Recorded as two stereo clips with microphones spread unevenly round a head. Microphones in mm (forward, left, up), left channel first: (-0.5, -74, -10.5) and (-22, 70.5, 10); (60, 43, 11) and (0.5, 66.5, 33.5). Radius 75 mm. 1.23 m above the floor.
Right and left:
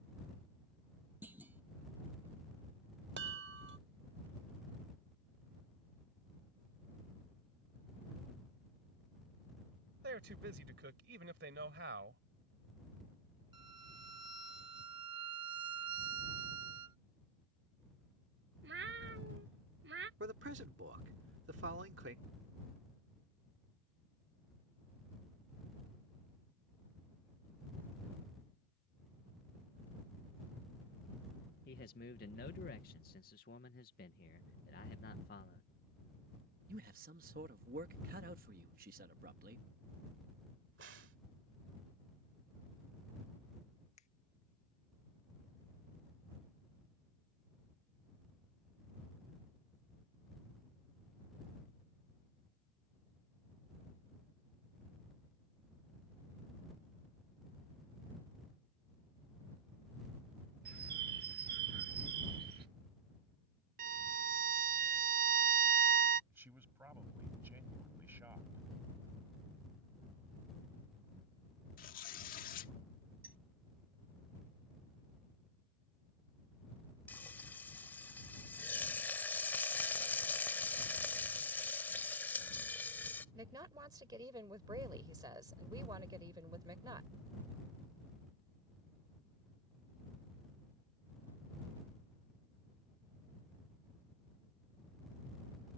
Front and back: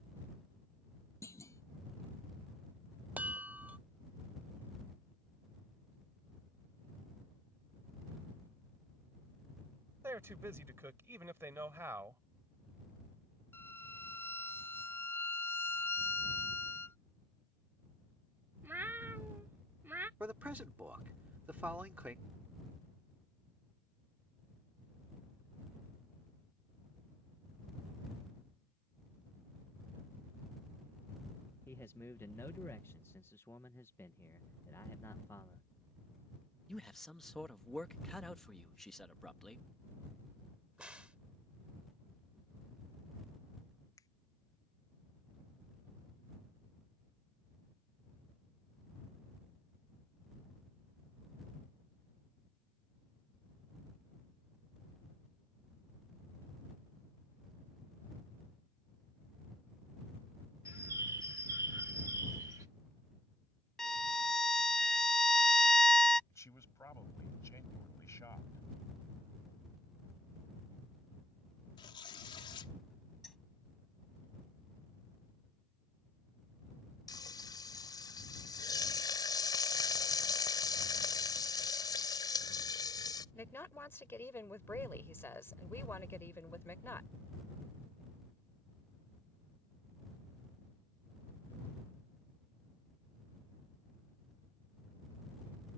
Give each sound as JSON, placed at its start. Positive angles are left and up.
{"t": 1.2, "sound": "a clunk", "azimuth_deg": 20}
{"t": 3.2, "sound": "a chime", "azimuth_deg": 95}
{"t": 10.0, "sound": "a man speaking", "azimuth_deg": 110}
{"t": 13.5, "sound": "a violin", "azimuth_deg": 35}
{"t": 18.6, "sound": "a cat meowing", "azimuth_deg": 105}
{"t": 20.2, "sound": "a man speaking", "azimuth_deg": 95}
{"t": 31.7, "sound": "a man speaking", "azimuth_deg": -70}
{"t": 36.7, "sound": "a man speaking", "azimuth_deg": 60}
{"t": 40.8, "sound": "a crack", "azimuth_deg": 90}
{"t": 44.0, "sound": "a finger snap", "azimuth_deg": -40}
{"t": 60.6, "sound": "a bird", "azimuth_deg": 120}
{"t": 63.8, "sound": "a violin", "azimuth_deg": 65}
{"t": 66.3, "sound": "a man speaking", "azimuth_deg": 20}
{"t": 71.8, "sound": "tearing paper", "azimuth_deg": -45}
{"t": 73.2, "sound": "a squeak", "azimuth_deg": 70}
{"t": 77.1, "sound": "frying", "azimuth_deg": 0}
{"t": 83.3, "sound": "a woman speaking", "azimuth_deg": 35}